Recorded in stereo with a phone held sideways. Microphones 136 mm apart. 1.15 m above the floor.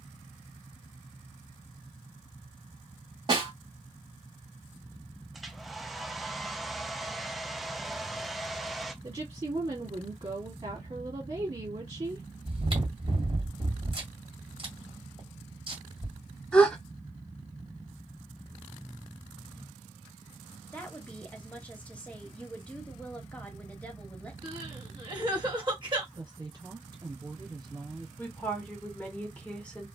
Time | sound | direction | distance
3.3 | a snare drum | 35° right (ahead or behind) | 2 m
5.3 | a hair dryer | centre (ahead or behind) | 0.6 m
9.0 | a woman speaking | 45° right (ahead or behind) | 1.8 m
12.4 | chewing | 40° right (ahead or behind) | 1.9 m
16.5 | a gasp | 5° left (ahead or behind) | 0.9 m
20.7 | a woman speaking | 10° left (ahead or behind) | 1.5 m
24.4 | crying | 35° right (ahead or behind) | 1.4 m
26.1 | a woman speaking | 30° right (ahead or behind) | 1.1 m
28.2 | a woman speaking | 10° left (ahead or behind) | 1.7 m